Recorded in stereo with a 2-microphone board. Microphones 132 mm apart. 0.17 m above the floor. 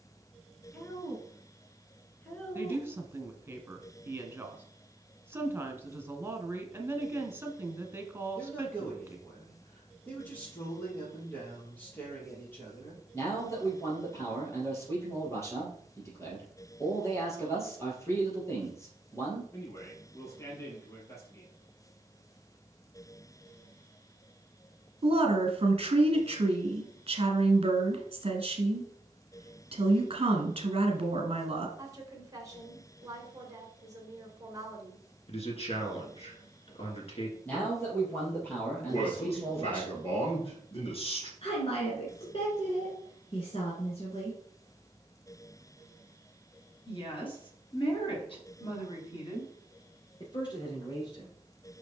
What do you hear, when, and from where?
0.7 s a woman speaking: 15° left (ahead or behind), 2 m
2.5 s a woman speaking: 20° right (ahead or behind), 1.3 m
8.4 s a man speaking: 15° left (ahead or behind), 4 m
13.1 s a man speaking: 20° left (ahead or behind), 3.5 m
19.5 s a man speaking: 25° left (ahead or behind), 4.5 m
25.0 s a woman speaking: 45° right (ahead or behind), 1.5 m
31.8 s a woman speaking: 25° right (ahead or behind), 2.5 m
35.3 s a man speaking: 50° left (ahead or behind), 2.5 m
37.5 s a man speaking: 15° left (ahead or behind), 3.5 m
38.8 s a man speaking: 45° left (ahead or behind), 2.5 m
41.4 s a woman speaking: 50° left (ahead or behind), 1.8 m
46.9 s a woman speaking: 40° left (ahead or behind), 3 m
50.2 s a man speaking: 35° left (ahead or behind), 4 m